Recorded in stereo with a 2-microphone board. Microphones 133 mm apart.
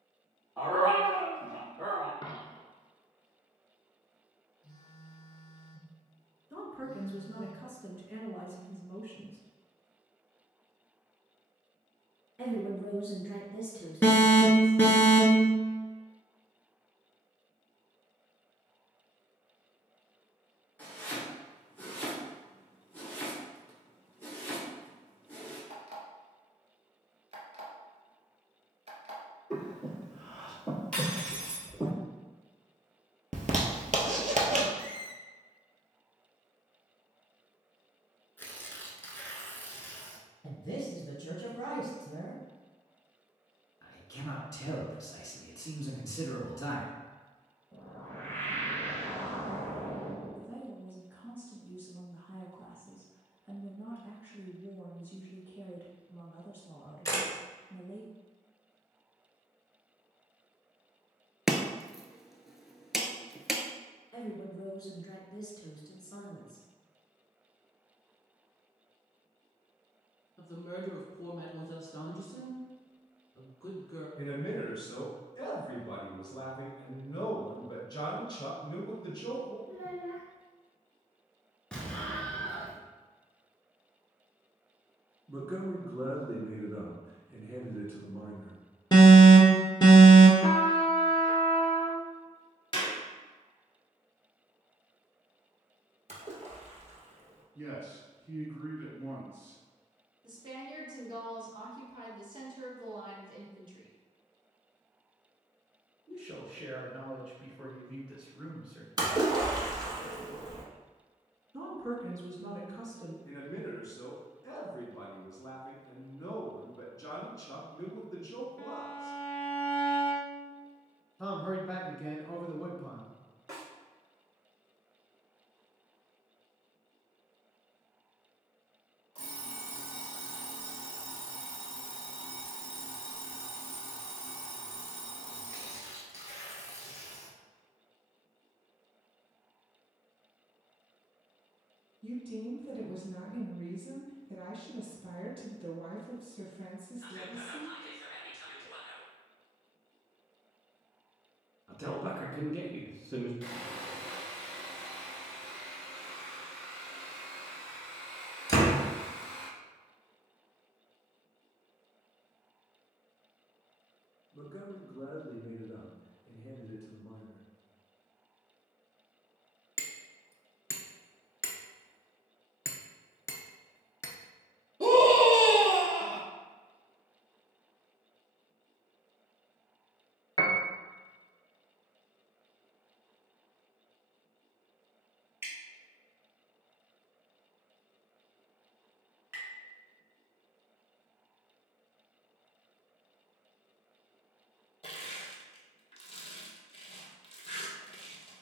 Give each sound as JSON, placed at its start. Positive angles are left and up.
{"t": 0.6, "sound": "a dog barking", "side_deg": -10, "distance_m": 1.3}
{"t": 2.2, "sound": "a dropped coin", "side_deg": 35, "distance_m": 0.6}
{"t": 4.6, "sound": "a phone buzzing", "side_deg": 35, "distance_m": 1.3}
{"t": 6.5, "sound": "a woman speaking", "side_deg": -15, "distance_m": 1.4}
{"t": 12.4, "sound": "a woman speaking", "side_deg": -10, "distance_m": 1.6}
{"t": 14.0, "sound": "an alarm", "side_deg": 15, "distance_m": 1.0}
{"t": 20.8, "sound": "chopping", "side_deg": 15, "distance_m": 1.6}
{"t": 25.7, "sound": "an alarm clock", "side_deg": -55, "distance_m": 1.4}
{"t": 29.5, "sound": "breathing", "side_deg": 0, "distance_m": 1.4}
{"t": 30.9, "sound": "cutlery clinking", "side_deg": 10, "distance_m": 1.8}
{"t": 33.3, "sound": "a zipper", "side_deg": -70, "distance_m": 0.8}
{"t": 34.8, "sound": "a squeak", "side_deg": -45, "distance_m": 0.6}
{"t": 38.4, "sound": "tearing paper", "side_deg": 15, "distance_m": 0.7}
{"t": 40.4, "sound": "a man speaking", "side_deg": 20, "distance_m": 1.8}
{"t": 43.8, "sound": "a man speaking", "side_deg": 25, "distance_m": 1.2}
{"t": 47.7, "sound": "a whoosh", "side_deg": 20, "distance_m": 1.2}
{"t": 50.4, "sound": "a woman speaking", "side_deg": -15, "distance_m": 1.5}
{"t": 57.0, "sound": "a camera shutter", "side_deg": 25, "distance_m": 1.2}
{"t": 61.5, "sound": "chopping", "side_deg": -5, "distance_m": 0.5}
{"t": 64.1, "sound": "a woman speaking", "side_deg": 30, "distance_m": 1.3}
{"t": 70.4, "sound": "a woman speaking", "side_deg": 25, "distance_m": 1.5}
{"t": 74.2, "sound": "a man speaking", "side_deg": 35, "distance_m": 1.7}
{"t": 79.7, "sound": "a child speaking", "side_deg": -20, "distance_m": 0.9}
{"t": 81.7, "sound": "an explosion", "side_deg": 5, "distance_m": 0.9}
{"t": 85.3, "sound": "a man speaking", "side_deg": -15, "distance_m": 1.2}
{"t": 88.9, "sound": "an alarm", "side_deg": 35, "distance_m": 1.0}
{"t": 90.4, "sound": "a trumpet", "side_deg": 55, "distance_m": 0.6}
{"t": 92.7, "sound": "a clap", "side_deg": 40, "distance_m": 1.5}
{"t": 96.1, "sound": "a splash", "side_deg": -60, "distance_m": 1.0}
{"t": 97.5, "sound": "a man speaking", "side_deg": -15, "distance_m": 1.7}
{"t": 100.2, "sound": "a woman speaking", "side_deg": -35, "distance_m": 1.4}
{"t": 106.1, "sound": "a man speaking", "side_deg": -5, "distance_m": 1.3}
{"t": 109.0, "sound": "a splash", "side_deg": -35, "distance_m": 1.1}
{"t": 111.5, "sound": "a woman speaking", "side_deg": -25, "distance_m": 1.1}
{"t": 113.2, "sound": "a man speaking", "side_deg": 25, "distance_m": 1.1}
{"t": 118.6, "sound": "a violin", "side_deg": 15, "distance_m": 0.7}
{"t": 121.2, "sound": "a man speaking", "side_deg": 5, "distance_m": 1.1}
{"t": 123.5, "sound": "a snare drum", "side_deg": -30, "distance_m": 1.6}
{"t": 129.2, "sound": "an alarm clock", "side_deg": 45, "distance_m": 1.0}
{"t": 135.5, "sound": "tearing paper", "side_deg": -20, "distance_m": 1.2}
{"t": 142.0, "sound": "a woman speaking", "side_deg": -45, "distance_m": 1.9}
{"t": 147.0, "sound": "whispering", "side_deg": 20, "distance_m": 1.7}
{"t": 151.7, "sound": "a man speaking", "side_deg": -20, "distance_m": 1.2}
{"t": 153.4, "sound": "sawing", "side_deg": 5, "distance_m": 1.2}
{"t": 158.5, "sound": "a door slam", "side_deg": 30, "distance_m": 1.2}
{"t": 164.3, "sound": "a man speaking", "side_deg": 25, "distance_m": 1.7}
{"t": 169.8, "sound": "hammering", "side_deg": 20, "distance_m": 0.6}
{"t": 174.8, "sound": "a scream", "side_deg": -30, "distance_m": 1.4}
{"t": 180.4, "sound": "a piano", "side_deg": 35, "distance_m": 0.6}
{"t": 185.4, "sound": "dripping", "side_deg": -20, "distance_m": 1.2}
{"t": 189.3, "sound": "tapping", "side_deg": -20, "distance_m": 1.6}
{"t": 194.8, "sound": "crushing", "side_deg": 50, "distance_m": 0.9}